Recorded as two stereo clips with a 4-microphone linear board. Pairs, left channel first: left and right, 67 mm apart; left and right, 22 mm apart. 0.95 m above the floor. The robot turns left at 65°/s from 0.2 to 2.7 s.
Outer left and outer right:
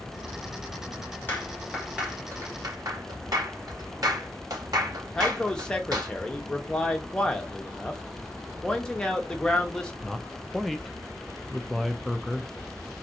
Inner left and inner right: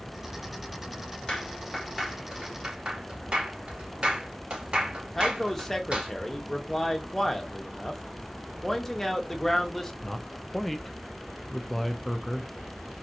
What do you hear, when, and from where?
1.3 s a clap: 30° left (ahead or behind), 2.5 m; by 6.1 s 60° right (ahead or behind), 2.5 m
5.2 s a man speaking: 10° left (ahead or behind), 1.0 m
10.0 s a man speaking: 5° left (ahead or behind), 0.5 m